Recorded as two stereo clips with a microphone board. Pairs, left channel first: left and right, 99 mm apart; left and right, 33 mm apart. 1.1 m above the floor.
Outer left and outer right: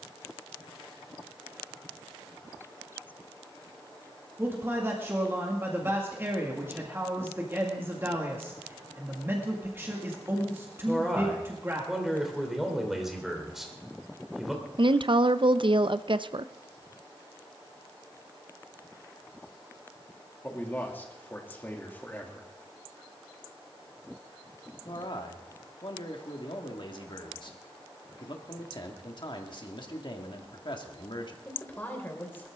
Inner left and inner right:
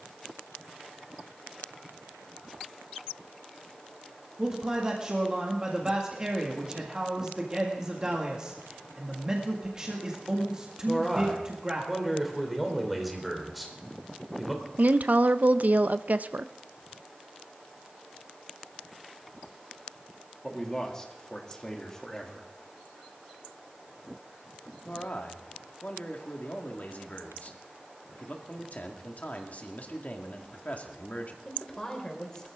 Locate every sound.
4.4 s a man speaking: 25° right (ahead or behind), 2 m
10.9 s a man speaking: 5° right (ahead or behind), 3 m
14.8 s a woman speaking: 55° right (ahead or behind), 0.6 m
20.4 s a man speaking: 20° left (ahead or behind), 2.5 m
24.9 s a man speaking: 55° left (ahead or behind), 1.9 m
31.4 s a woman speaking: 20° left (ahead or behind), 4 m